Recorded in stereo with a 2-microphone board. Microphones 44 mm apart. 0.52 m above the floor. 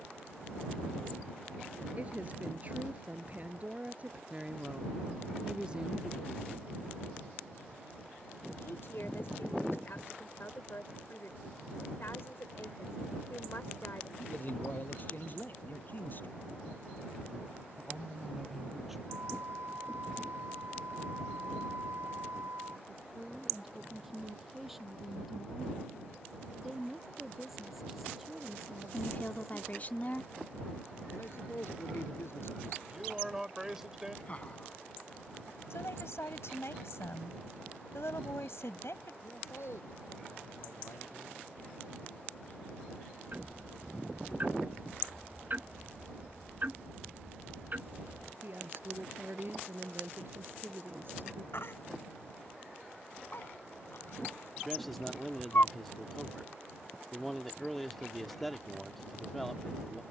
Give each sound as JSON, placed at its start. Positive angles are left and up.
{"t": 2.0, "sound": "a woman speaking", "side_deg": -35}
{"t": 4.3, "sound": "a woman speaking", "side_deg": -20}
{"t": 8.6, "sound": "a woman speaking", "side_deg": 65}
{"t": 14.2, "sound": "a man speaking", "side_deg": 45}
{"t": 17.8, "sound": "a man speaking", "side_deg": -5}
{"t": 19.1, "sound": "a flute", "side_deg": -75}
{"t": 22.9, "sound": "a woman speaking", "side_deg": -5}
{"t": 28.9, "sound": "a woman speaking", "side_deg": 40}
{"t": 31.1, "sound": "a man speaking", "side_deg": 65}
{"t": 32.9, "sound": "a man speaking", "side_deg": -10}
{"t": 34.3, "sound": "laughter", "side_deg": 30}
{"t": 35.7, "sound": "a woman speaking", "side_deg": 75}
{"t": 39.2, "sound": "a man speaking", "side_deg": 75}
{"t": 43.3, "sound": "ticking", "side_deg": -45}
{"t": 48.4, "sound": "a woman speaking", "side_deg": -50}
{"t": 51.5, "sound": "a baby crying", "side_deg": 60}
{"t": 54.6, "sound": "a man speaking", "side_deg": 5}